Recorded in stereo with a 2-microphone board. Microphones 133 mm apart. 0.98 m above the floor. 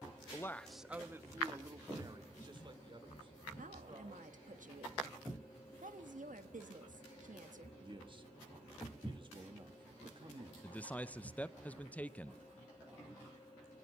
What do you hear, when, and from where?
0.3 s a man speaking: 30° left (ahead or behind), 0.7 m; by 4.3 s 45° right (ahead or behind), 4 m
3.6 s a woman speaking: 80° right, 1.2 m
7.8 s a man speaking: 40° right (ahead or behind), 1.8 m
10.6 s a man speaking: 10° left (ahead or behind), 0.6 m